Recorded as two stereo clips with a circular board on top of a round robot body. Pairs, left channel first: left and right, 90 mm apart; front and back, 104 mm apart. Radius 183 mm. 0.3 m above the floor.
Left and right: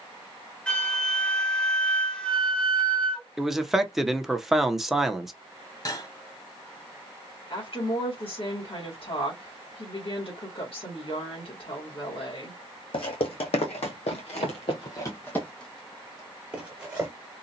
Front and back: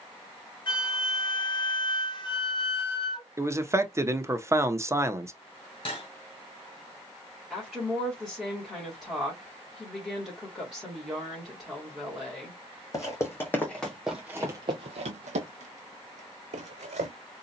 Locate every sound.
0.7 s a flute: 15° left, 1.4 m
3.4 s a man speaking: 175° right, 1.0 m
5.8 s cutlery clinking: 35° left, 1.7 m
7.5 s a woman speaking: 90° left, 2 m
12.9 s footsteps: 60° left, 1.1 m; by 17.1 s 165° right, 1.5 m